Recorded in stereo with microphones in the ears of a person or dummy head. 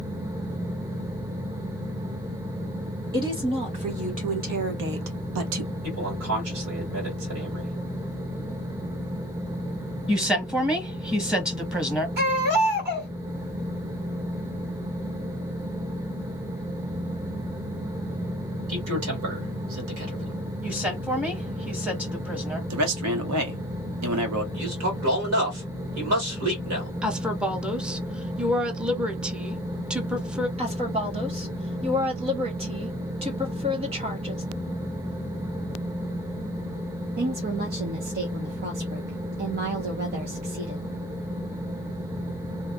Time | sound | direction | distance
3.1 | a woman speaking | 15° right (ahead or behind) | 1.4 m
5.8 | a man speaking | 75° right (ahead or behind) | 1.8 m
10.1 | a woman speaking | 10° right (ahead or behind) | 1.0 m
12.2 | a baby crying | 45° right (ahead or behind) | 1.7 m
18.7 | a man speaking | 70° right (ahead or behind) | 1.7 m
20.6 | a woman speaking | centre (ahead or behind) | 1.1 m
22.7 | a man speaking | 75° right (ahead or behind) | 0.9 m
24.5 | a man speaking | 65° right (ahead or behind) | 1.6 m
27.0 | a woman speaking | 10° right (ahead or behind) | 0.6 m
30.6 | a woman speaking | 25° right (ahead or behind) | 0.7 m
37.2 | a woman speaking | 35° right (ahead or behind) | 0.5 m